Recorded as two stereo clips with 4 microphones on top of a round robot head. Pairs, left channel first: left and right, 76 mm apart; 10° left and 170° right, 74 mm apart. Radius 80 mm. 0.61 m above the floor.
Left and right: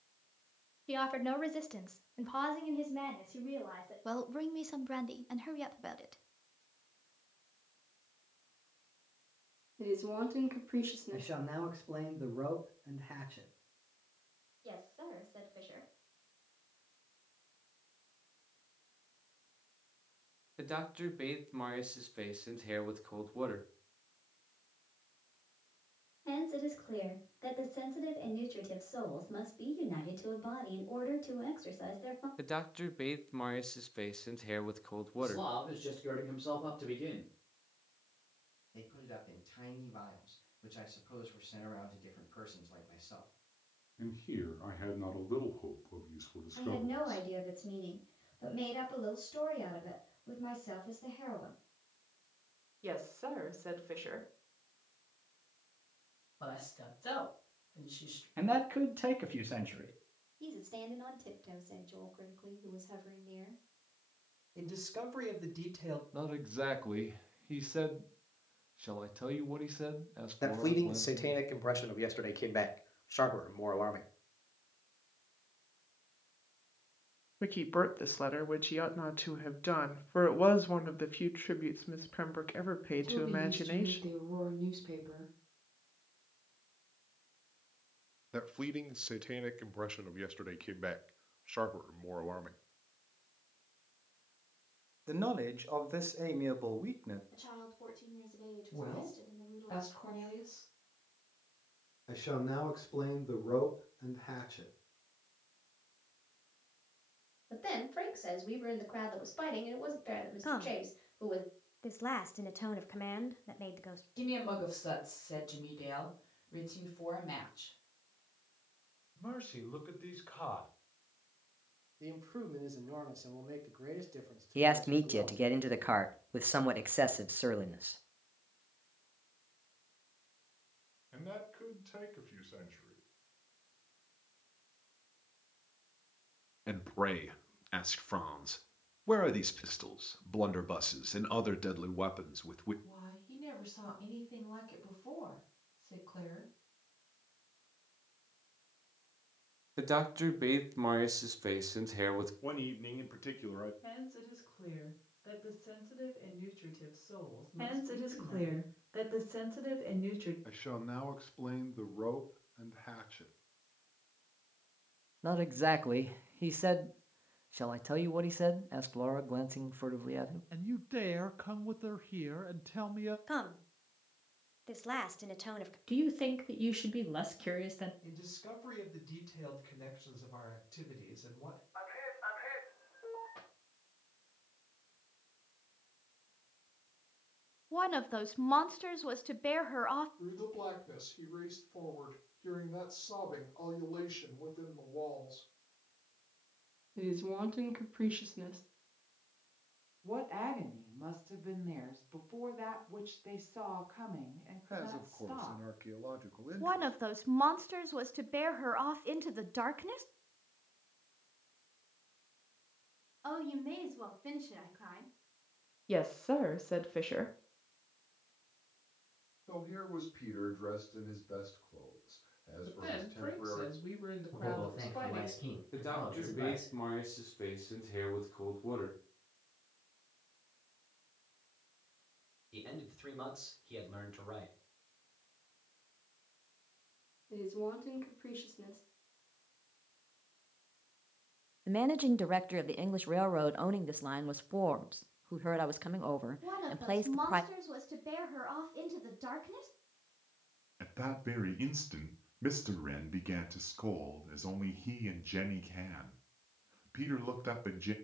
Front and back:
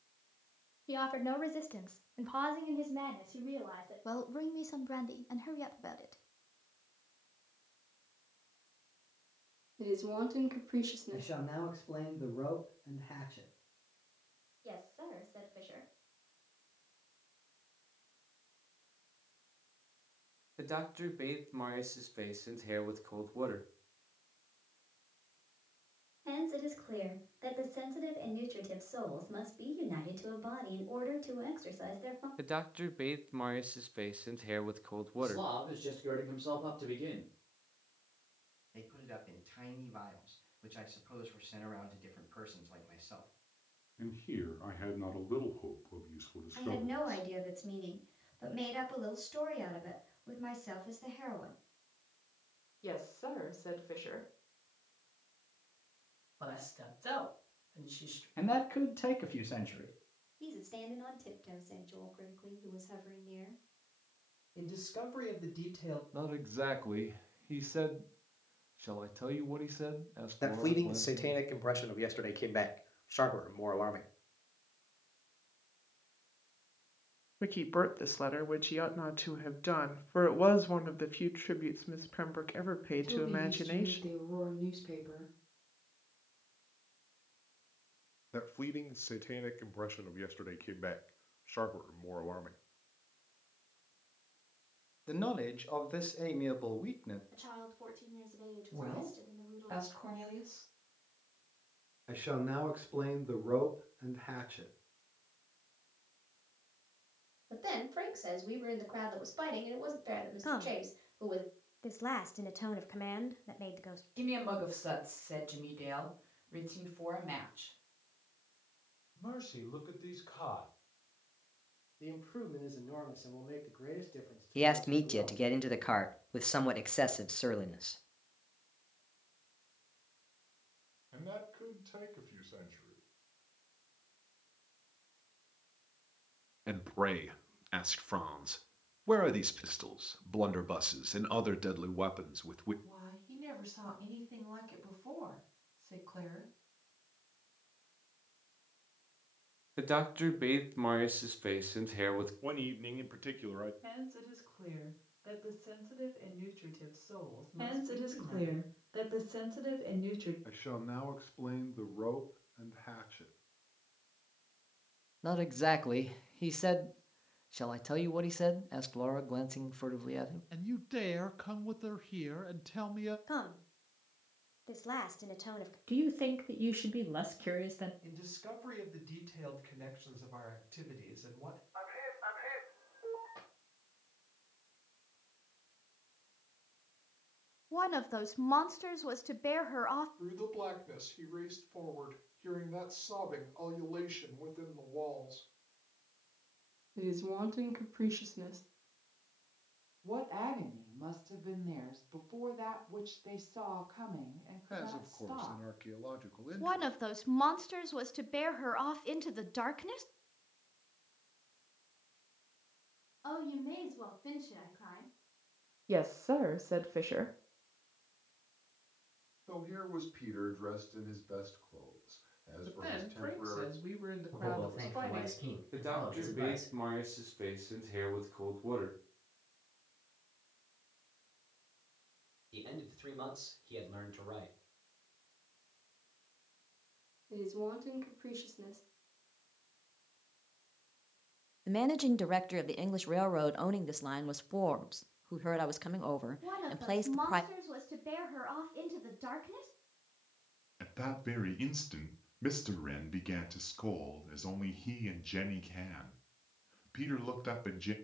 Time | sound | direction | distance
0.9 | a woman speaking | 10° left | 1.7 m
4.0 | a woman speaking | 5° right | 0.8 m
9.8 | a woman speaking | 145° right | 1.8 m
11.1 | a man speaking | 30° right | 1.6 m
14.6 | a woman speaking | 125° right | 3 m
20.6 | a man speaking | 160° right | 1.3 m
26.2 | a woman speaking | 140° left | 3.5 m
32.4 | a man speaking | 155° left | 0.6 m
35.2 | a man speaking | 170° left | 3 m
38.7 | a man speaking | 120° left | 4 m
44.0 | a man speaking | 55° left | 1.7 m
46.5 | a woman speaking | 100° left | 4 m
52.8 | a woman speaking | 35° right | 2 m
56.4 | a man speaking | 135° left | 6 m
58.4 | a man speaking | 35° right | 1.2 m
60.4 | a woman speaking | 80° right | 2.5 m
64.5 | a man speaking | 40° right | 2.5 m
66.1 | a man speaking | 150° right | 1.1 m
70.4 | a man speaking | 50° left | 1.3 m
77.4 | a woman speaking | 45° left | 0.9 m
83.0 | a woman speaking | 90° right | 2 m
88.3 | a man speaking | 15° right | 0.7 m
95.1 | a man speaking | 55° right | 1.0 m
97.3 | a woman speaking | 125° left | 5.5 m
98.7 | a woman speaking | 135° left | 3 m
102.1 | a man speaking | 125° left | 2 m
107.5 | a woman speaking | 160° left | 3.5 m
110.4 | a woman speaking | 45° left | 0.8 m
114.2 | a woman speaking | 130° left | 4 m
119.2 | a man speaking | 20° left | 2 m
122.0 | a man speaking | 50° right | 2.5 m
124.5 | a man speaking | 55° right | 0.7 m
131.1 | a man speaking | straight behind | 2.5 m
136.7 | a man speaking | 140° left | 0.9 m
142.8 | a woman speaking | 140° left | 5.5 m
149.8 | a man speaking | 115° right | 1.0 m
152.4 | a man speaking | 135° left | 1.1 m
153.8 | a woman speaking | 135° left | 5 m
157.6 | a woman speaking | 155° right | 2 m
160.4 | a man speaking | 30° left | 1.3 m
165.2 | a man speaking | 65° right | 0.7 m
170.5 | a man speaking | 90° right | 0.5 m
173.3 | a woman speaking | straight ahead | 1.1 m
175.9 | a woman speaking | 165° right | 1.1 m
178.0 | a man speaking | 130° left | 4.5 m
181.7 | a man speaking | 150° left | 4 m
187.7 | a woman speaking | 25° left | 0.7 m
190.2 | a woman speaking | 120° left | 5.5 m
197.0 | a woman speaking | 160° right | 1.2 m
200.0 | a woman speaking | 155° right | 2.0 m
204.7 | a man speaking | 75° right | 1.2 m
206.6 | a woman speaking | 65° right | 0.6 m
213.2 | a woman speaking | 35° right | 2.5 m
215.9 | a woman speaking | 170° left | 0.7 m
219.5 | a man speaking | 135° left | 6 m
222.7 | a woman speaking | 130° left | 5 m
224.3 | a man speaking | 145° left | 6.5 m
225.7 | a man speaking | 140° left | 2 m
232.5 | a man speaking | 175° right | 3 m
237.3 | a woman speaking | 150° left | 2 m
241.7 | a woman speaking | 90° right | 0.6 m
246.4 | a woman speaking | 125° right | 1.3 m
250.8 | a man speaking | 70° right | 1.1 m